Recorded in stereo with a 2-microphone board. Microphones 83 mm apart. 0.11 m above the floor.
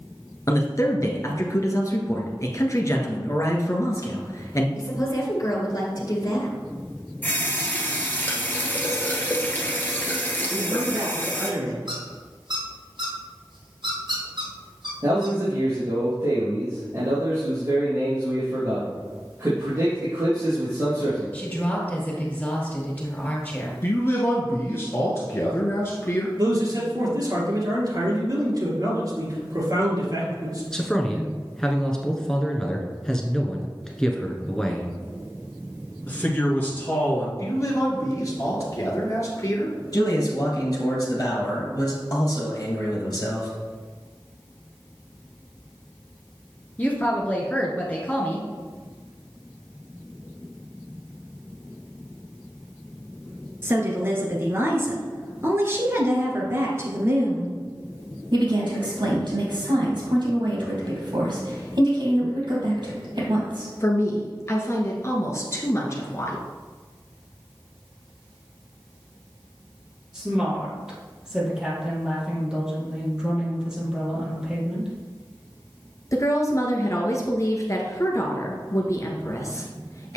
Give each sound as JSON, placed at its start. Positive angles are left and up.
{"t": 0.5, "sound": "a man speaking", "side_deg": 40, "distance_m": 1.4}
{"t": 4.8, "sound": "a woman speaking", "side_deg": 45, "distance_m": 2.5}
{"t": 7.2, "sound": "a running tap", "side_deg": 20, "distance_m": 1.3}
{"t": 10.5, "sound": "a man speaking", "side_deg": -45, "distance_m": 1.9}
{"t": 11.9, "sound": "a squeak", "side_deg": -70, "distance_m": 1.8}
{"t": 15.0, "sound": "a man speaking", "side_deg": -35, "distance_m": 3.0}
{"t": 21.3, "sound": "a woman speaking", "side_deg": 20, "distance_m": 2.5}
{"t": 23.8, "sound": "a man speaking", "side_deg": 30, "distance_m": 1.4}
{"t": 26.4, "sound": "a man speaking", "side_deg": -50, "distance_m": 2.5}
{"t": 30.7, "sound": "a man speaking", "side_deg": 5, "distance_m": 1.1}
{"t": 36.1, "sound": "a man speaking", "side_deg": 20, "distance_m": 1.8}
{"t": 37.4, "sound": "a man speaking", "side_deg": 40, "distance_m": 2.0}
{"t": 39.9, "sound": "a man speaking", "side_deg": 45, "distance_m": 3.0}
{"t": 46.8, "sound": "a woman speaking", "side_deg": 20, "distance_m": 1.2}
{"t": 53.6, "sound": "a woman speaking", "side_deg": -30, "distance_m": 1.6}
{"t": 58.3, "sound": "a woman speaking", "side_deg": -65, "distance_m": 3.0}
{"t": 63.8, "sound": "a woman speaking", "side_deg": 35, "distance_m": 1.5}
{"t": 70.1, "sound": "a woman speaking", "side_deg": -10, "distance_m": 3.0}
{"t": 76.1, "sound": "a woman speaking", "side_deg": 40, "distance_m": 1.4}